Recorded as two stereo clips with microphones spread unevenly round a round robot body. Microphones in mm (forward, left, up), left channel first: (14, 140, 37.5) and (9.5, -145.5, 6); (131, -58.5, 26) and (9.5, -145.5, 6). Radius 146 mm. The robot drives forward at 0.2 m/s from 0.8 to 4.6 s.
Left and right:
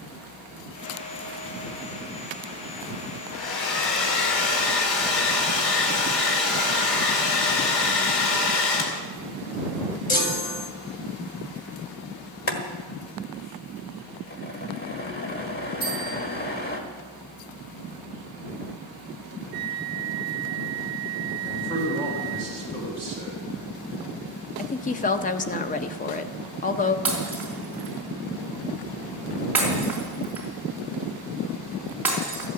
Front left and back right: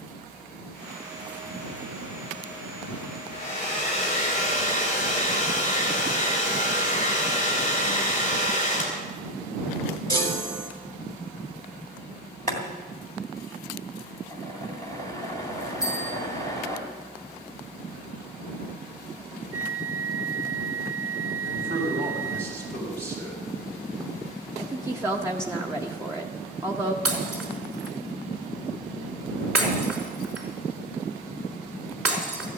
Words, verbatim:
He felt I was not ready for it, although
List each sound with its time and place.
3.3 s a hair dryer: 95° left, 2.5 m; by 9.0 s 100° left, 2.5 m
10.1 s a chime: 155° left, 1.8 m
12.5 s boiling: 150° left, 1.7 m
15.8 s a bell: 150° left, 5.5 m
19.5 s a flute: 135° right, 1.4 m
21.4 s a man speaking: 165° left, 4 m
24.6 s a woman speaking: 150° left, 0.5 m
27.1 s breaking glass: 175° right, 4 m